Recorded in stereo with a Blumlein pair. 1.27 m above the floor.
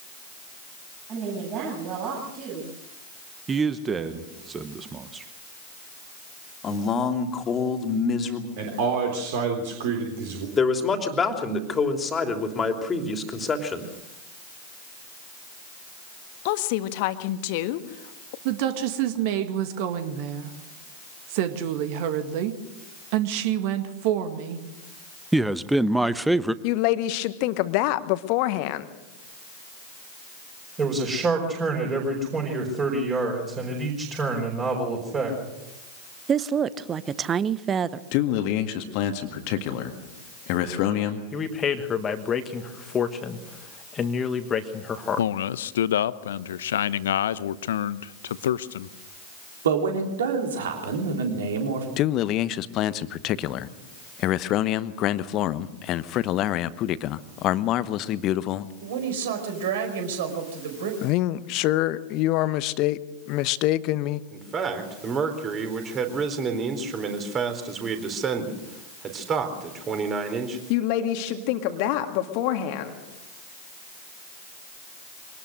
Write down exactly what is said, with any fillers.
I mean, they got him well off, too. He is dead, said this monster. A long, cold, miserable... An awed silence greeted these words. There was much about him that coincided with my previous conception. I'll see what I can do. The Duchess's maid was going there, said Julie hurriedly, and she went for me. He has been my favorite. You ladies should think of that beforehand. There was a sharp turn at every twenty or thirty yards, and at each turn a novel effect. This looked like a tiny feather. Two liliaceous plants in particular, erythronium. He repaid her by breaking her fortune and nearly breaking her heart. Mona stood up, and her shining eyes were turned to Thurston. But when it does happen in the name of... Two liliaceous plants in particular, Erythronium grandiflorum and Fritillaria pudica, are marvelously beautiful. When he sought to drag himself up to the brink... I think, sir, you are mistake, mistaken me. In fact, the mercury, which had risen in the instrument as fast as we had descended, had stopped at twenty-nine inches. You ladies should think of that beforehand.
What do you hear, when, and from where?
1.1 s a woman speaking: 40° right, 8.5 m
3.5 s a man speaking: 20° right, 1.2 m
6.6 s a man speaking: 25° left, 2.5 m
8.6 s a man speaking: 50° right, 3.5 m
10.6 s a man speaking: 15° left, 3 m
16.4 s a woman speaking: 50° left, 1.5 m
18.4 s a woman speaking: 45° right, 1.8 m
25.3 s a man speaking: 5° right, 0.9 m
26.6 s a woman speaking: 45° left, 1.3 m
30.8 s a man speaking: 25° right, 5 m
36.3 s a woman speaking: 25° right, 0.9 m
38.1 s a man speaking: 45° left, 1.8 m
41.3 s a man speaking: 20° left, 1.8 m
45.2 s a man speaking: 60° left, 0.8 m
49.6 s a man speaking: 60° right, 4 m
52.0 s a man speaking: 35° left, 1.0 m
58.8 s a woman speaking: 55° right, 5 m
61.0 s a man speaking: 40° left, 1.0 m
64.3 s a man speaking: 25° right, 4 m
70.7 s a woman speaking: 45° left, 1.8 m